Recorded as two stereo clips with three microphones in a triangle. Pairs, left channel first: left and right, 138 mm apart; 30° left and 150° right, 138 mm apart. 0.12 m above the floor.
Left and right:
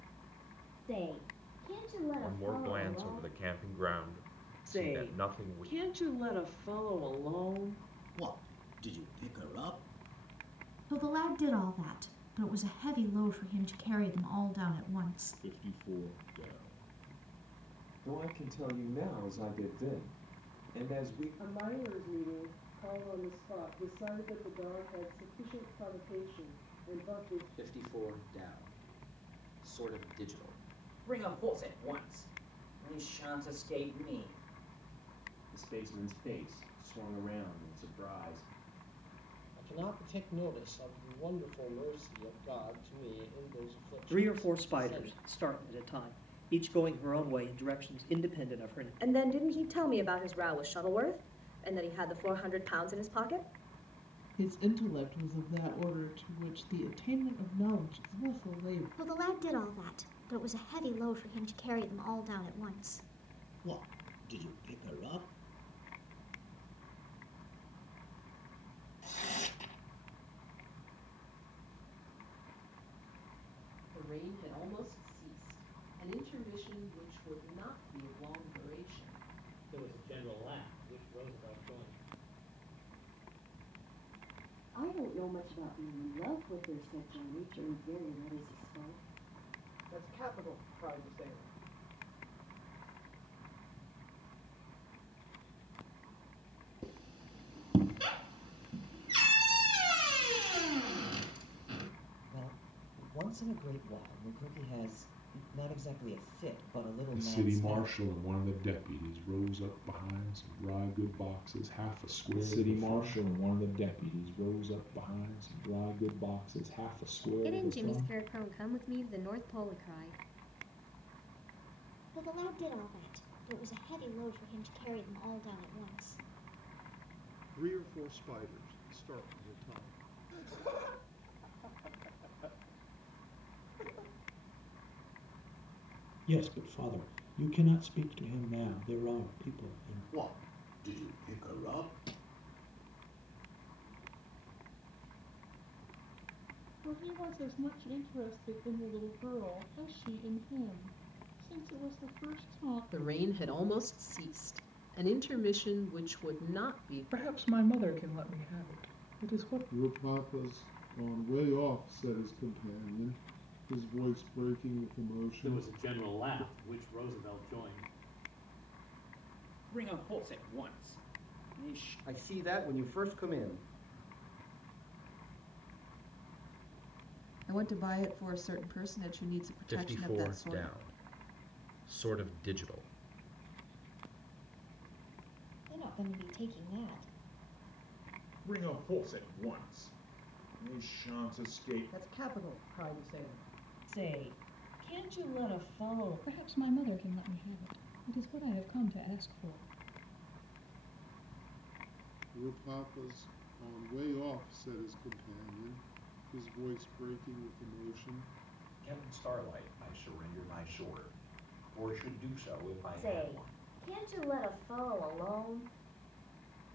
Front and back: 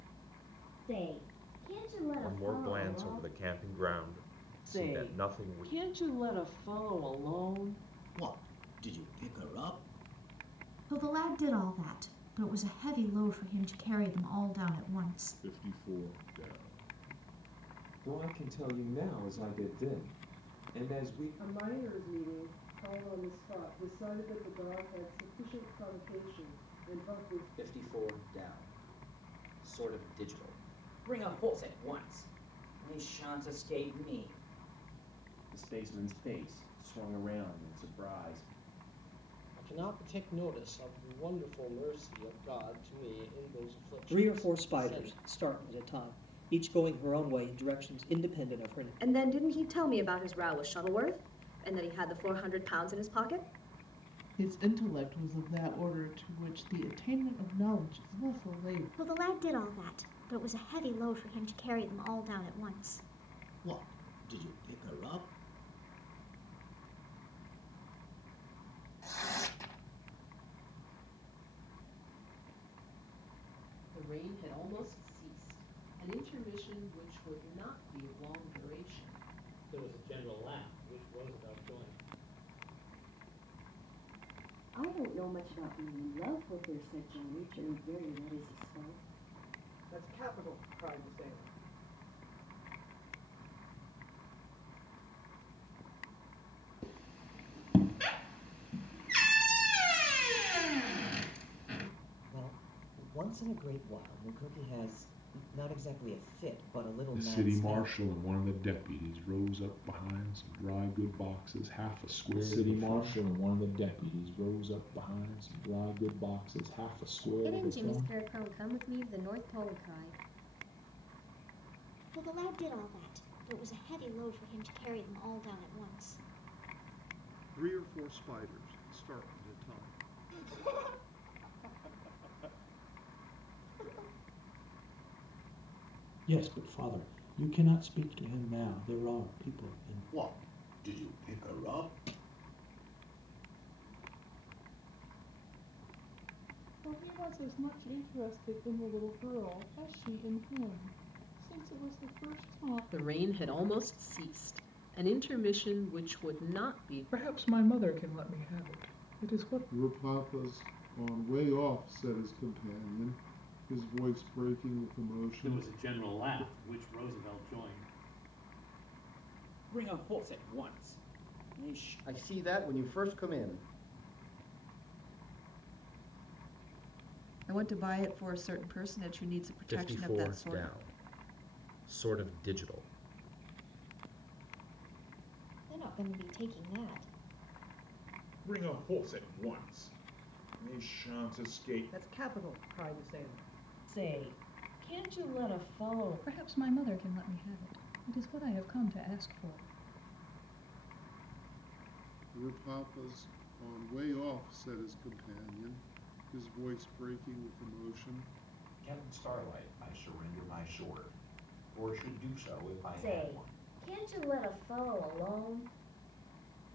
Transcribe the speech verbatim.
Say, can't you let a One more fellow glance alone? over the camping ground, see Say, that nothing was... can't you let a fellow alone? What? Did you pick her up? So the lad did all that, but it was a heavy load for him to carry them all down at once. Fifty-four down. Though I can tell you now as I get in, and as we... A miners' meeting called on the spot decided that the dog had sufficient provocation and Buck was... Fifty-four down. Sort of digital. Bring them both at once. They shan't escape me. The spaceman's face swung around in surprise. I cannot but take notice of the wonderful mercy of God to me in those afflictions. Three or four spiders start at a time, each going her own way in directions independent of her. And then didn't he tell me about his row with Shuttleworth? And that he had the four hundred pounds in his pocket? His intellect was of that order to which the attainment of knowledge is less a labor. Well, the lad did all that, but it was a heavy load for him to carry them all down at once. What? Did you pick her up? The rain had almost ceased, an intermission which would not be of long duration. There was a general laugh, which Roosevelt joined. I don't know much about being in love with her, said Johnny, turning very red as he spoke. That's capital, cried the sailor. Now, once in a great while, Mukoki has not exactly a fit, but a little mad. The city marshal and one of the deputies rose up behind some dry good boxes, half a square. The city marshal and one of the deputies rose up behind some dry good boxes, half a square. Get in, Jimmy Scarecrow, and come with me to the North Pole, he cried. Well, the lad did all that, but it was a heavy load for him to carry them all down at once. Three or four spiders start at a time. Yes, but Father, you cannot speak to him now. There are people in... What? Did you pick her up? Well, he was as much interested in the little girl as she in him, since it was the first time... The rain had almost ceased, an intermission which would not be... Perhaps my mother can let me have it. It is what... Your papa's gone way off, said his companion, his voice breaking with emotion. There was a general laugh, which Roosevelt joined. Bring them both at once. I see that when you first come in. I want to buy it for a certain personage who needs a protection of that sort. Down. Sort of digital. They're not going to be taking that. Bring a horse at once. They shan't escape. That's capital, cried the sailor. Say, can't you let a fellow... Perhaps my mother can let me have it. It is what I have come to ask for. Your papa's gone way off, said his companion, his voice breaking with emotion. Captain Starlight, I surrender my sword, or should do so if I Say, had one. Can't you let a fellow alone?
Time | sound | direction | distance
0.9 | a woman speaking | 10° left | 2.5 m
2.2 | a man speaking | 140° right | 1.2 m
4.7 | a woman speaking | 5° right | 2 m
8.2 | a man speaking | 30° right | 3 m
10.9 | a woman speaking | 125° right | 1.7 m
15.4 | a man speaking | 75° left | 3 m
18.1 | a man speaking | 25° right | 7 m
21.4 | a woman speaking | 10° left | 3.5 m
27.6 | a man speaking | straight ahead | 6.5 m
31.1 | a man speaking | 10° right | 6.5 m
35.5 | a man speaking | 20° left | 5.5 m
39.6 | a man speaking | 50° left | 3 m
44.1 | a man speaking | 20° left | 1.9 m
49.0 | a woman speaking | 35° right | 1.6 m
54.4 | a woman speaking | 75° left | 2.5 m
59.0 | a woman speaking | 70° left | 1.1 m
63.6 | a man speaking | 75° left | 2.5 m
69.0 | tearing paper | 95° left | 1.0 m
73.9 | a woman speaking | 10° right | 7.5 m
79.7 | a man speaking | 10° right | 3 m
84.7 | a woman speaking | 20° left | 6 m
89.9 | a man speaking | 5° right | 9.5 m
96.8 | a squeak | 50° right | 1.5 m
102.3 | a man speaking | 55° left | 3 m
107.1 | a man speaking | 40° right | 1.9 m
112.3 | a man speaking | 75° left | 3.5 m
117.4 | a woman speaking | 175° left | 1.1 m
122.2 | a woman speaking | 50° left | 2.5 m
127.6 | a man speaking | 70° right | 1.6 m
130.3 | laughter | 25° left | 3 m
136.3 | a man speaking | 75° left | 2.5 m
140.1 | a man speaking | 20° left | 6 m
142.1 | a drawer | 50° left | 0.9 m
146.8 | a woman speaking | 35° right | 4 m
152.9 | a woman speaking | 75° left | 1.0 m
157.1 | a woman speaking | 30° right | 1.6 m
159.7 | a man speaking | 85° left | 1.7 m
165.4 | a man speaking | 30° left | 5 m
169.7 | a man speaking | 15° left | 2.5 m
172.1 | a man speaking | 35° right | 1.8 m
177.5 | a woman speaking | 110° left | 1.1 m
179.7 | a man speaking | 150° right | 1.0 m
185.7 | a woman speaking | 55° left | 3 m
188.4 | a man speaking | 55° left | 2.0 m
191.9 | a man speaking | 75° left | 1.5 m
193.9 | a woman speaking | 65° left | 2.5 m
196.3 | a woman speaking | 80° left | 1.7 m
202.3 | a man speaking | 55° right | 1.8 m
208.8 | a man speaking | 10° left | 8 m
213.0 | a woman speaking | 15° left | 7 m